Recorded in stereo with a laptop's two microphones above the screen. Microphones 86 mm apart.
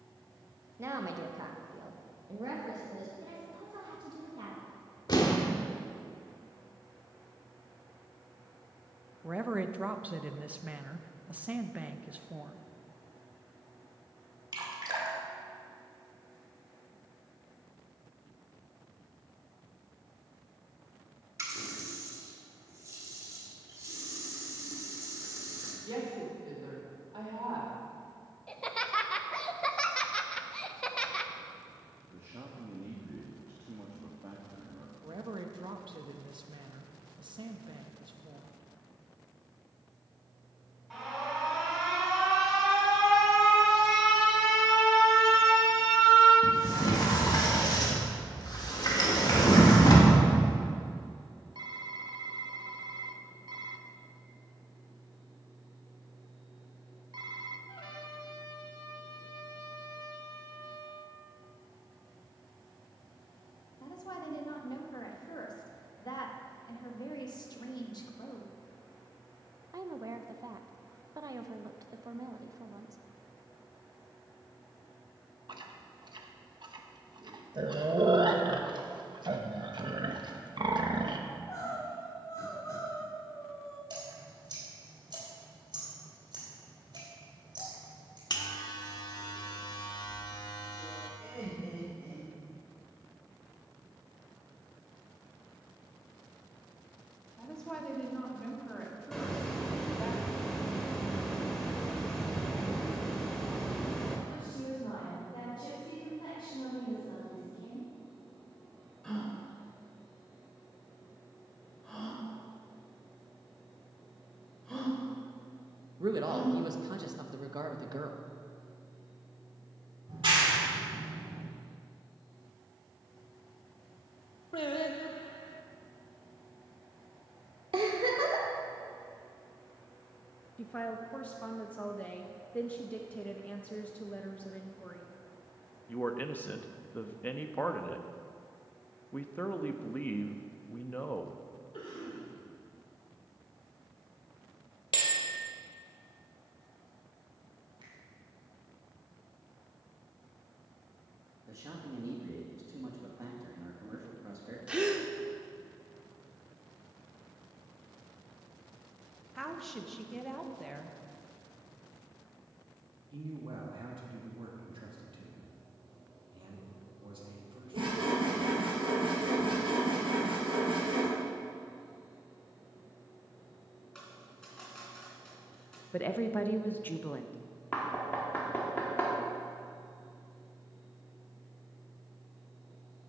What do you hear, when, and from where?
0.8 s a woman speaking: 30° right (ahead or behind), 1.0 m; by 3.1 s 40° right (ahead or behind), 1.7 m
3.2 s a woman speaking: 60° right (ahead or behind), 1.5 m
5.1 s an explosion: 55° left (ahead or behind), 1.5 m
9.2 s a man speaking: 15° right (ahead or behind), 0.5 m
14.5 s dripping: 60° right (ahead or behind), 2 m
21.4 s a running tap: 35° right (ahead or behind), 1.8 m
25.8 s a woman speaking: 65° right (ahead or behind), 3 m
28.5 s laughter: 10° left (ahead or behind), 0.8 m
32.1 s a man speaking: 35° right (ahead or behind), 1.3 m
35.0 s a man speaking: 65° right (ahead or behind), 0.8 m
40.9 s an alarm: 5° left (ahead or behind), 3.5 m
46.4 s a sliding door: 50° left (ahead or behind), 1.8 m
51.5 s typing on a keyboard: 60° right (ahead or behind), 0.7 m
57.7 s a trumpet: 70° left (ahead or behind), 1.4 m
63.8 s a woman speaking: 55° left (ahead or behind), 1.1 m
69.7 s a woman speaking: 45° right (ahead or behind), 0.7 m
75.5 s chewing: 60° right (ahead or behind), 0.8 m
81.3 s crying: 40° left (ahead or behind), 1.8 m
83.9 s dripping: 60° right (ahead or behind), 3.5 m
88.3 s a buzzer: 55° left (ahead or behind), 1.3 m
91.2 s laughter: 20° right (ahead or behind), 5 m
97.4 s a woman speaking: 10° left (ahead or behind), 1.7 m
99.1 s a hiss: 5° left (ahead or behind), 1.5 m
104.3 s a woman speaking: 70° left (ahead or behind), 3.5 m
109.0 s a gasp: 10° left (ahead or behind), 2.5 m
116.0 s a man speaking: 50° right (ahead or behind), 0.9 m
120.1 s a clap: 75° right (ahead or behind), 2.5 m
124.5 s singing: 80° left, 0.7 m
127.7 s a giggle: 80° right, 1.6 m
130.6 s a woman speaking: 20° left (ahead or behind), 0.5 m
135.9 s a man speaking: 20° left (ahead or behind), 0.9 m
141.7 s a cough: 75° left (ahead or behind), 3.5 m
144.9 s a bell: 70° left (ahead or behind), 1.5 m
147.8 s a finger snap: 80° right, 3.5 m
151.5 s a man speaking: 40° right (ahead or behind), 1.4 m
154.7 s a gasp: 15° right (ahead or behind), 1.3 m
159.3 s a woman speaking: 5° left (ahead or behind), 0.8 m
163.1 s a man speaking: 75° right (ahead or behind), 1.5 m
167.7 s sawing: 80° right, 3.5 m
173.9 s a dropped coin: 10° left (ahead or behind), 2.5 m
175.9 s a woman speaking: 25° left (ahead or behind), 0.6 m
177.7 s knocking: 25° left (ahead or behind), 1.7 m